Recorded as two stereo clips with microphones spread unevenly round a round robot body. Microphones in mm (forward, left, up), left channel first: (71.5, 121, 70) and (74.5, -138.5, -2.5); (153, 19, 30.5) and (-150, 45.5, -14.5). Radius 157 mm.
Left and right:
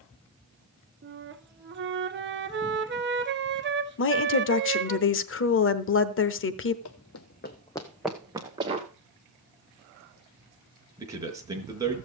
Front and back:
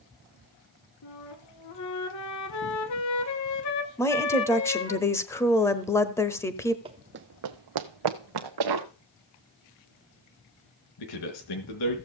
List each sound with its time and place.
1.0 s a flute: 45° right, 1.3 m
4.0 s a woman speaking: 80° left, 1.0 m
6.8 s running footsteps: 100° left, 0.8 m; by 8.9 s 165° right, 1.6 m
11.0 s a man speaking: 15° right, 4 m